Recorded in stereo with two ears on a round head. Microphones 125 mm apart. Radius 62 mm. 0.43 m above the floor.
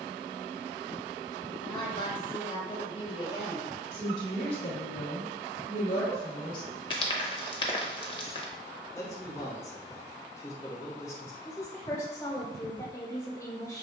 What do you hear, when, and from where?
1.6 s a woman speaking: 40° left (ahead or behind), 1.5 m
3.9 s a woman speaking: 35° left (ahead or behind), 1.2 m
6.9 s frying: 35° left (ahead or behind), 0.8 m
8.9 s a man speaking: 25° left (ahead or behind), 1.0 m
11.4 s a woman speaking: 20° left (ahead or behind), 1.0 m